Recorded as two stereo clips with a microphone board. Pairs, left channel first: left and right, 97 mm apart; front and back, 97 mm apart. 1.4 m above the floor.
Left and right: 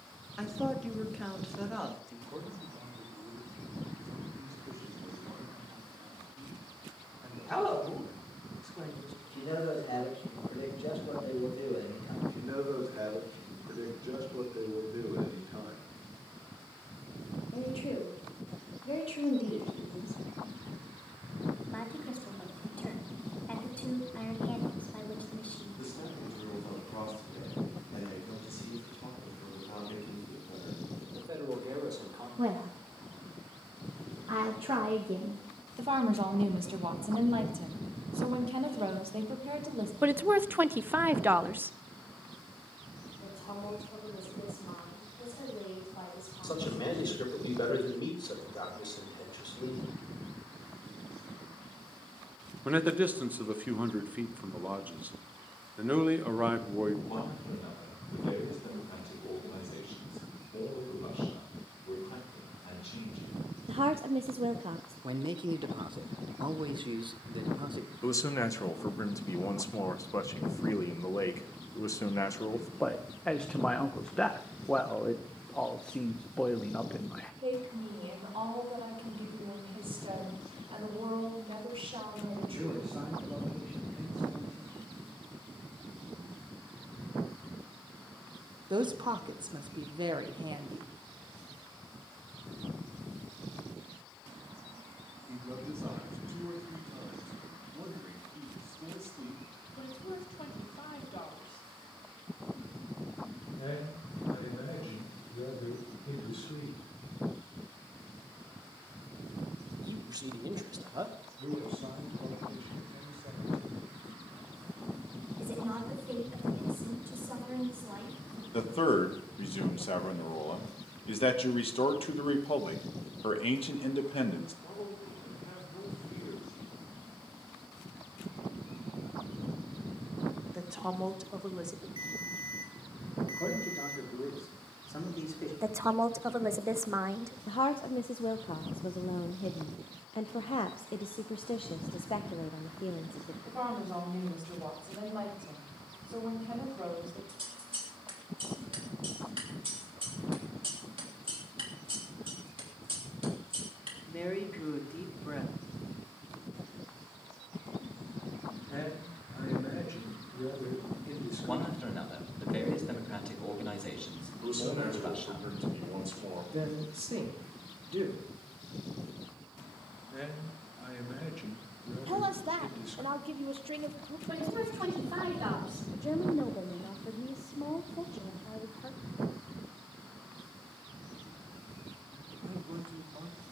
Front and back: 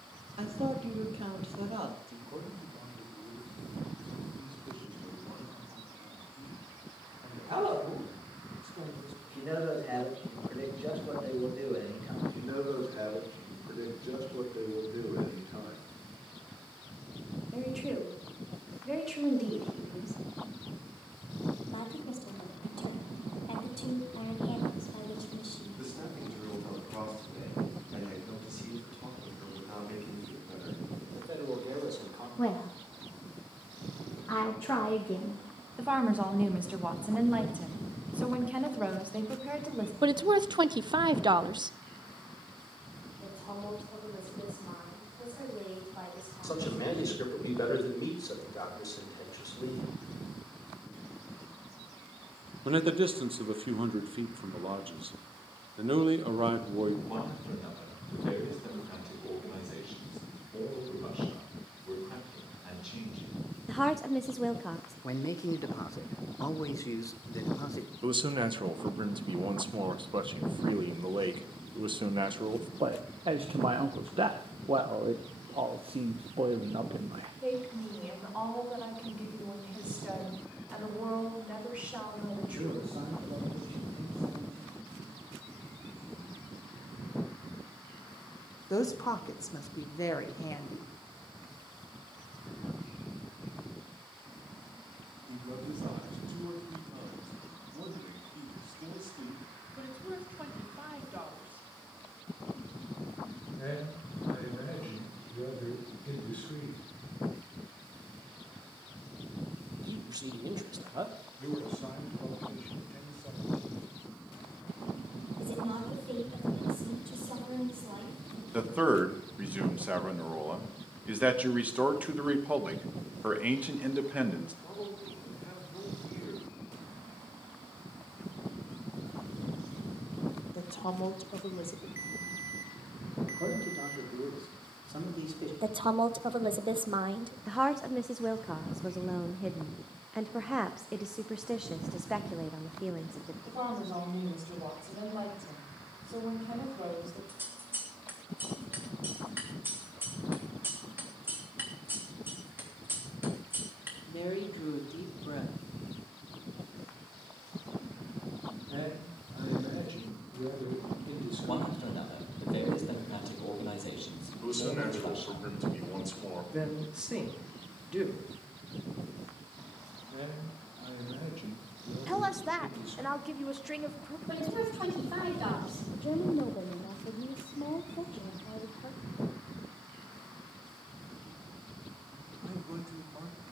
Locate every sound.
0.4 s a woman speaking: straight behind, 2 m
2.2 s a man speaking: 150° right, 8.5 m
7.5 s a woman speaking: 175° left, 4 m
9.2 s a man speaking: 105° left, 5.5 m
12.2 s a man speaking: 135° right, 4 m
17.5 s a woman speaking: 95° left, 4 m
21.7 s a woman speaking: 20° left, 3 m
25.8 s a man speaking: 100° left, 9 m
31.1 s a man speaking: 135° right, 4.5 m
32.4 s a woman speaking: 65° right, 1.4 m
35.8 s a woman speaking: 105° right, 2 m
40.0 s a woman speaking: 155° right, 0.5 m
43.2 s a woman speaking: 105° left, 9.5 m
46.4 s a man speaking: 55° left, 5.5 m
52.6 s a man speaking: 160° right, 1.0 m
57.0 s a man speaking: 95° left, 10 m
63.7 s a woman speaking: 90° right, 0.6 m
65.0 s a man speaking: 55° right, 1.1 m
68.0 s a man speaking: 145° left, 1.1 m
72.8 s a man speaking: 170° left, 0.7 m
77.4 s a woman speaking: 105° right, 6.5 m
82.5 s a man speaking: 170° right, 2.5 m
88.7 s a woman speaking: 50° right, 1.0 m
95.3 s a man speaking: 150° right, 3.5 m
99.8 s a woman speaking: 110° left, 3.5 m
103.5 s a man speaking: 75° left, 6 m
109.8 s a man speaking: 135° right, 1.6 m
111.4 s a man speaking: 85° right, 6 m
115.4 s a woman speaking: 160° right, 6 m
118.5 s a man speaking: 105° left, 1.5 m
124.6 s a man speaking: 70° left, 6.5 m
130.5 s a woman speaking: 5° right, 1.2 m
132.0 s a ringtone: 120° right, 1.2 m
133.3 s a man speaking: 150° left, 3 m
135.6 s a woman speaking: 150° right, 0.9 m
137.5 s a woman speaking: 100° left, 0.6 m
143.4 s a woman speaking: 165° right, 7 m
147.3 s scissors: 110° right, 3 m
154.1 s a woman speaking: 15° left, 2 m
158.7 s a man speaking: 150° left, 5 m
161.4 s a man speaking: 15° left, 3 m
164.4 s a man speaking: 85° right, 5 m
166.5 s a man speaking: 100° right, 3 m
170.1 s a man speaking: straight behind, 2.5 m
172.1 s a woman speaking: 95° right, 1.0 m
174.3 s a woman speaking: 125° right, 7.5 m
175.9 s a woman speaking: 35° left, 0.9 m
182.4 s a man speaking: 120° right, 1.3 m